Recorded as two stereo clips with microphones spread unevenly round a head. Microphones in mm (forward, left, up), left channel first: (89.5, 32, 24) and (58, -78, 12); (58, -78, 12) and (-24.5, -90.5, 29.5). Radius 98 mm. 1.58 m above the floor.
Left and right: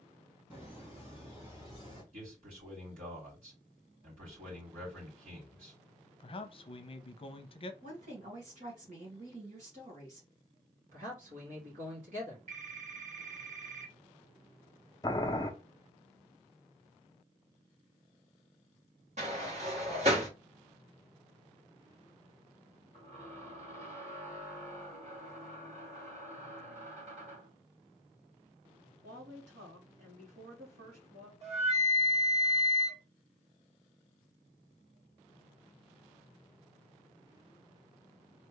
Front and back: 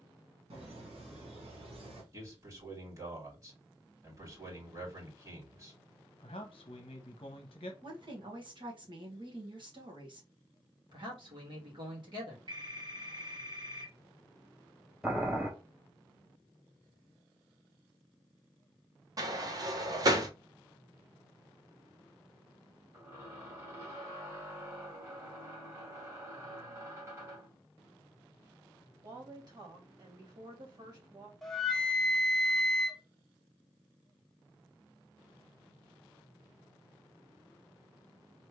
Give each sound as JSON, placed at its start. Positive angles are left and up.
{"t": 0.5, "sound": "laughter", "azimuth_deg": 175, "distance_m": 2.5}
{"t": 2.1, "sound": "a man speaking", "azimuth_deg": -130, "distance_m": 3.5}
{"t": 6.2, "sound": "a man speaking", "azimuth_deg": 55, "distance_m": 0.8}
{"t": 7.8, "sound": "a woman speaking", "azimuth_deg": -145, "distance_m": 2.0}
{"t": 10.9, "sound": "a man speaking", "azimuth_deg": -155, "distance_m": 2.5}
{"t": 12.5, "sound": "a phone ringing", "azimuth_deg": -160, "distance_m": 2.5}
{"t": 15.0, "sound": "boiling", "azimuth_deg": 120, "distance_m": 0.5}
{"t": 19.2, "sound": "a sliding door", "azimuth_deg": -155, "distance_m": 0.9}
{"t": 22.9, "sound": "a squeak", "azimuth_deg": -145, "distance_m": 2.0}
{"t": 29.0, "sound": "a woman speaking", "azimuth_deg": -140, "distance_m": 3.0}
{"t": 31.4, "sound": "a flute", "azimuth_deg": -80, "distance_m": 1.3}